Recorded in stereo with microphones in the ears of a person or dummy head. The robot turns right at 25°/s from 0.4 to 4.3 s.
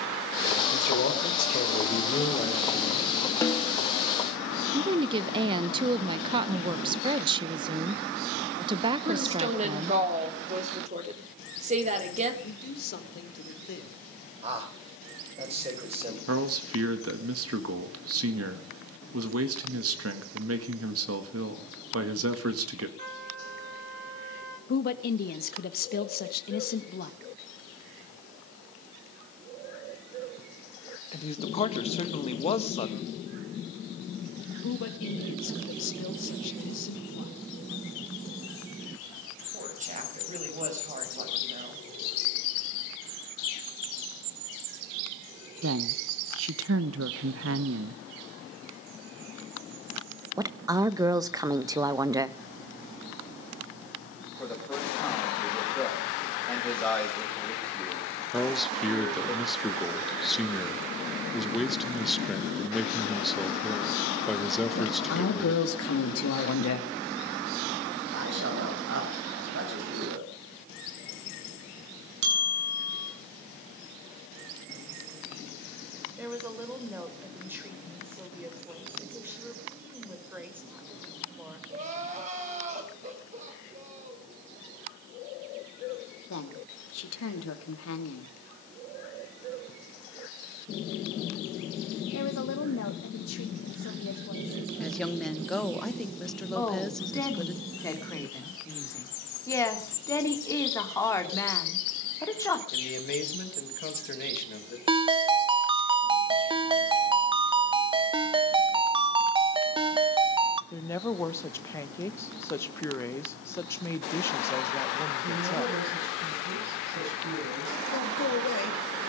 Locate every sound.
0.7 s a man speaking: 110° left, 4 m; by 3.2 s 170° left, 4 m
3.4 s a snare drum: 5° left (ahead or behind), 1.0 m; by 3.8 s 15° left (ahead or behind), 1.0 m
4.7 s a woman speaking: 35° right (ahead or behind), 0.8 m
9.1 s a woman speaking: 45° right (ahead or behind), 3.5 m
12.4 s a man speaking: 45° left (ahead or behind), 3 m
14.4 s a man speaking: 40° right (ahead or behind), 5 m
16.3 s a man speaking: 70° right (ahead or behind), 1.8 m
23.0 s a trumpet: 55° right (ahead or behind), 3.5 m
24.7 s a woman speaking: 55° left (ahead or behind), 1.5 m
31.1 s a man speaking: 35° left (ahead or behind), 1.6 m
34.6 s a woman speaking: 75° left (ahead or behind), 2 m
39.5 s a woman speaking: 30° right (ahead or behind), 6 m
45.6 s a woman speaking: 60° right (ahead or behind), 0.8 m
50.4 s a woman speaking: 10° right (ahead or behind), 0.9 m
54.4 s a man speaking: 15° left (ahead or behind), 8 m
58.3 s a man speaking: 10° right (ahead or behind), 1.4 m
64.8 s a woman speaking: 70° left (ahead or behind), 2 m
68.1 s a man speaking: 60° right (ahead or behind), 7 m
72.2 s a bell: 55° right (ahead or behind), 5.5 m
76.2 s a woman speaking: 5° right (ahead or behind), 4 m
81.7 s crying: 50° right (ahead or behind), 5 m
86.3 s a woman speaking: 80° left, 2.5 m
92.1 s a woman speaking: 80° left, 2.0 m
94.8 s a woman speaking: 5° right (ahead or behind), 0.9 m
96.5 s a woman speaking: 20° left (ahead or behind), 2.5 m
102.7 s a man speaking: 45° left (ahead or behind), 4 m
104.9 s a ringtone: 20° right (ahead or behind), 0.5 m
110.7 s a woman speaking: 20° left (ahead or behind), 1.0 m
115.2 s a woman speaking: 75° right (ahead or behind), 10 m
117.9 s a man speaking: 75° left (ahead or behind), 2.5 m